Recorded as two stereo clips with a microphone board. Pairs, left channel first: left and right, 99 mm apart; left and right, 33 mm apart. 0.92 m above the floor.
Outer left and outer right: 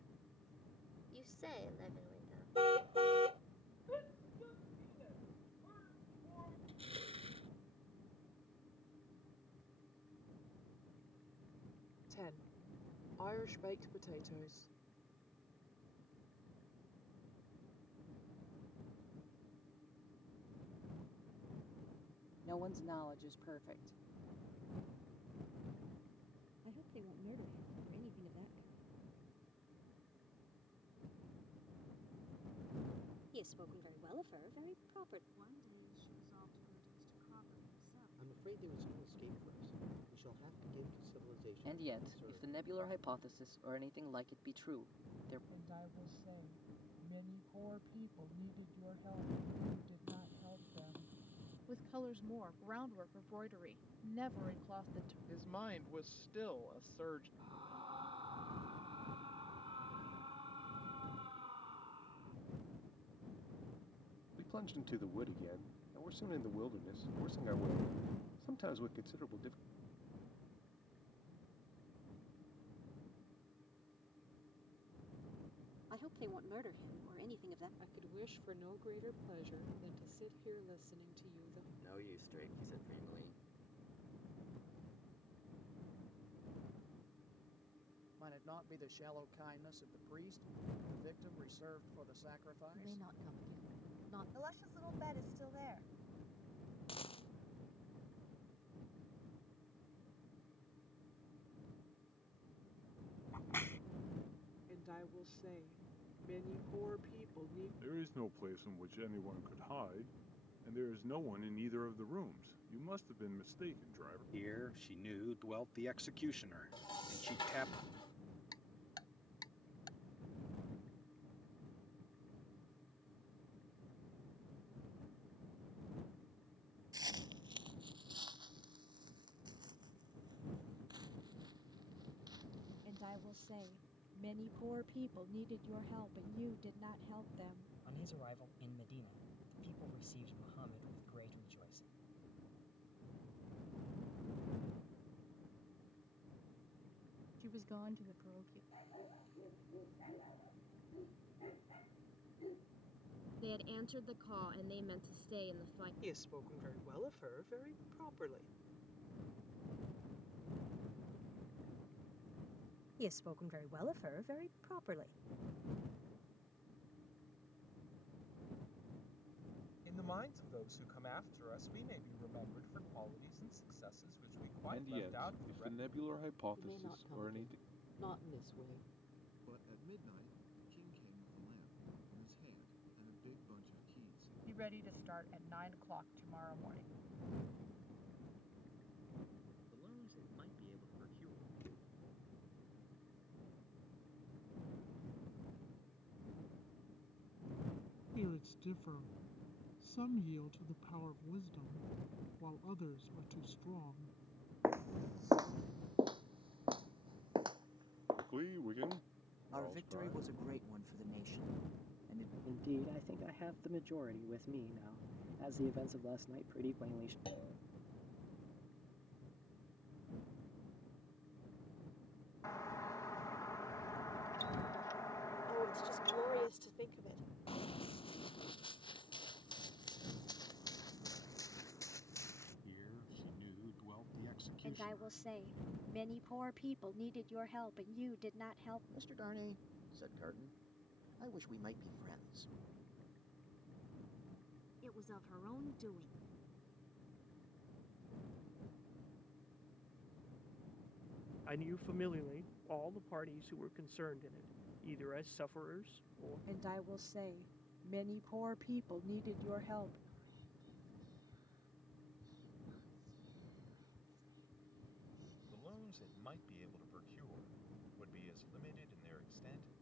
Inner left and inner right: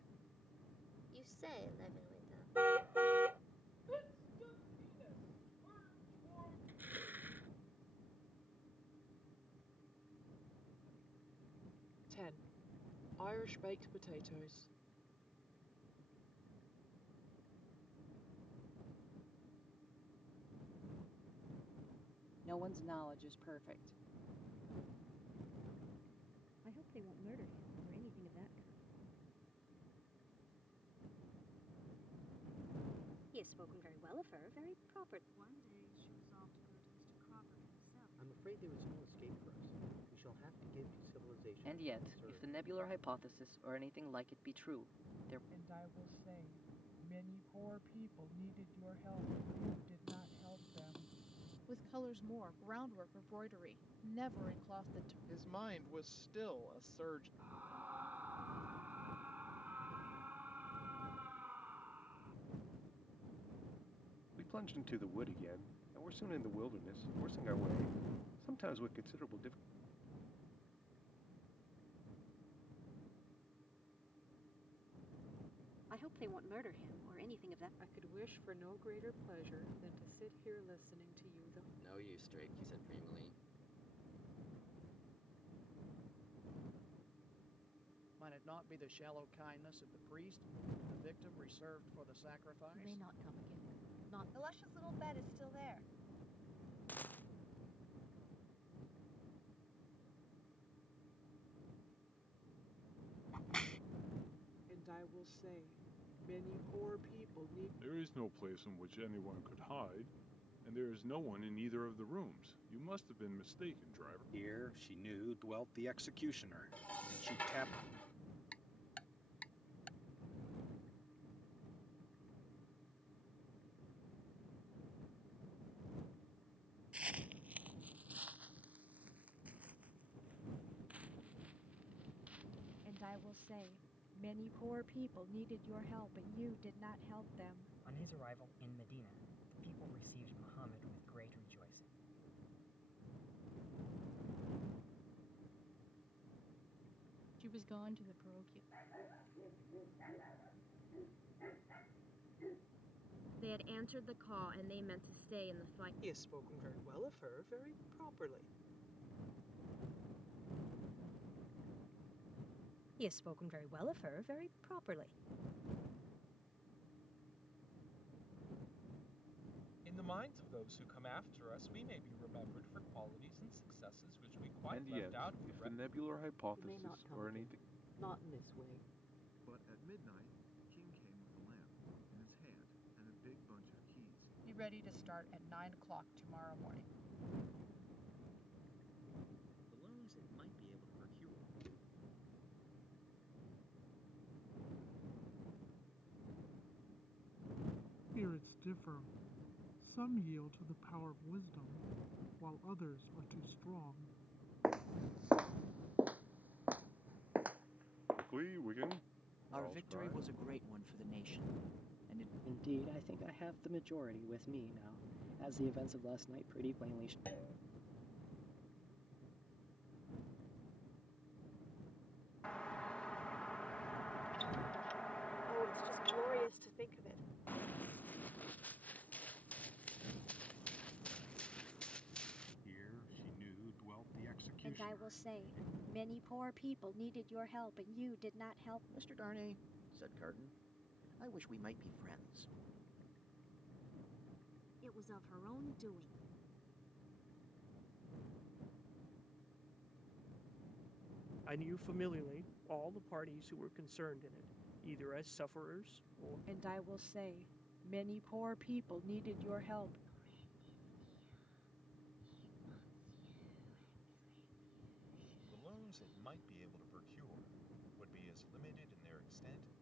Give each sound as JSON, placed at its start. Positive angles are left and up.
{"t": 1.1, "sound": "a woman speaking", "side_deg": 5}
{"t": 2.5, "sound": "a car horn", "side_deg": -90}
{"t": 3.9, "sound": "a shout", "side_deg": 20}
{"t": 6.7, "sound": "crushing", "side_deg": -75}
{"t": 12.1, "sound": "a woman speaking", "side_deg": 35}
{"t": 22.4, "sound": "a woman speaking", "side_deg": 40}
{"t": 26.6, "sound": "a woman speaking", "side_deg": -85}
{"t": 33.3, "sound": "a woman speaking", "side_deg": -65}
{"t": 35.3, "sound": "a woman speaking", "side_deg": -50}
{"t": 38.2, "sound": "a man speaking", "side_deg": -80}
{"t": 41.6, "sound": "a man speaking", "side_deg": -50}
{"t": 45.5, "sound": "a woman speaking", "side_deg": -55}
{"t": 50.1, "sound": "a running tap", "side_deg": -20}
{"t": 51.7, "sound": "a woman speaking", "side_deg": -10}
{"t": 55.3, "sound": "a woman speaking", "side_deg": 15}
{"t": 57.4, "sound": "a scream", "side_deg": -60}
{"t": 64.4, "sound": "a man speaking", "side_deg": 50}
{"t": 75.9, "sound": "a woman speaking", "side_deg": -55}
{"t": 77.8, "sound": "a woman speaking", "side_deg": -70}
{"t": 81.8, "sound": "a man speaking", "side_deg": 25}
{"t": 88.2, "sound": "a man speaking", "side_deg": -40}
{"t": 92.7, "sound": "a woman speaking", "side_deg": -40}
{"t": 94.3, "sound": "a woman speaking", "side_deg": -30}
{"t": 96.9, "sound": "a dropped coin", "side_deg": 70}
{"t": 103.3, "sound": "a crack", "side_deg": 25}
{"t": 104.7, "sound": "a woman speaking", "side_deg": 10}
{"t": 107.8, "sound": "a man speaking", "side_deg": -25}
{"t": 114.3, "sound": "a man speaking", "side_deg": 5}
{"t": 116.7, "sound": "dishes clattering", "side_deg": 55}
{"t": 118.5, "sound": "ticking", "side_deg": 40}
{"t": 126.9, "sound": "footsteps", "side_deg": -40}
{"t": 132.8, "sound": "a woman speaking", "side_deg": -60}
{"t": 137.8, "sound": "a man speaking", "side_deg": 75}
{"t": 147.4, "sound": "a woman speaking", "side_deg": -30}
{"t": 148.7, "sound": "a dog barking", "side_deg": 85}
{"t": 153.4, "sound": "a woman speaking", "side_deg": -55}
{"t": 156.0, "sound": "a woman speaking", "side_deg": 0}
{"t": 163.0, "sound": "a woman speaking", "side_deg": -30}
{"t": 169.8, "sound": "a man speaking", "side_deg": 35}
{"t": 174.7, "sound": "a man speaking", "side_deg": -70}
{"t": 176.6, "sound": "a woman speaking", "side_deg": 75}
{"t": 179.5, "sound": "a man speaking", "side_deg": -70}
{"t": 184.5, "sound": "a woman speaking", "side_deg": -20}
{"t": 189.7, "sound": "a man speaking", "side_deg": -15}
{"t": 191.6, "sound": "a thud", "side_deg": 25}
{"t": 198.2, "sound": "a woman speaking", "side_deg": 85}
{"t": 204.6, "sound": "footsteps", "side_deg": -20}
{"t": 208.2, "sound": "a man speaking", "side_deg": -65}
{"t": 209.5, "sound": "a man speaking", "side_deg": -35}
{"t": 212.4, "sound": "a man speaking", "side_deg": -25}
{"t": 217.2, "sound": "a clunk", "side_deg": 65}
{"t": 222.4, "sound": "a doorbell", "side_deg": 35}
{"t": 225.5, "sound": "a woman speaking", "side_deg": 60}
{"t": 227.5, "sound": "running footsteps", "side_deg": 70}
{"t": 232.7, "sound": "a man speaking", "side_deg": 55}
{"t": 234.6, "sound": "a woman speaking", "side_deg": -5}
{"t": 238.9, "sound": "a man speaking", "side_deg": -45}
{"t": 244.8, "sound": "a woman speaking", "side_deg": 5}
{"t": 251.5, "sound": "a man speaking", "side_deg": 15}
{"t": 256.5, "sound": "a woman speaking", "side_deg": -40}
{"t": 260.1, "sound": "whispering", "side_deg": -40}
{"t": 265.5, "sound": "a man speaking", "side_deg": 15}